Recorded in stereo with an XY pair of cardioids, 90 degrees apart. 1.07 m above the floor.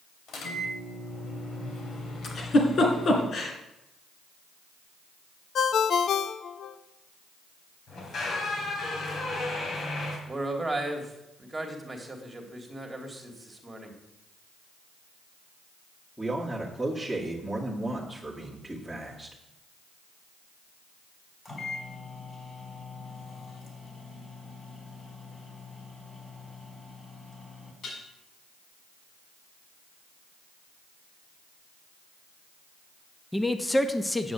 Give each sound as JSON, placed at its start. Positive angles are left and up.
{"t": 0.3, "sound": "a microwave", "azimuth_deg": 65, "distance_m": 3.5}
{"t": 2.2, "sound": "a giggle", "azimuth_deg": 55, "distance_m": 2.5}
{"t": 5.5, "sound": "a ringtone", "azimuth_deg": 65, "distance_m": 0.5}
{"t": 7.9, "sound": "a squeak", "azimuth_deg": 55, "distance_m": 3.5}
{"t": 10.3, "sound": "a man speaking", "azimuth_deg": -20, "distance_m": 2.5}
{"t": 16.2, "sound": "a man speaking", "azimuth_deg": 0, "distance_m": 2.5}
{"t": 21.4, "sound": "a microwave", "azimuth_deg": 30, "distance_m": 4.0}
{"t": 27.8, "sound": "dishes clattering", "azimuth_deg": 65, "distance_m": 6.0}
{"t": 33.3, "sound": "a man speaking", "azimuth_deg": 10, "distance_m": 1.0}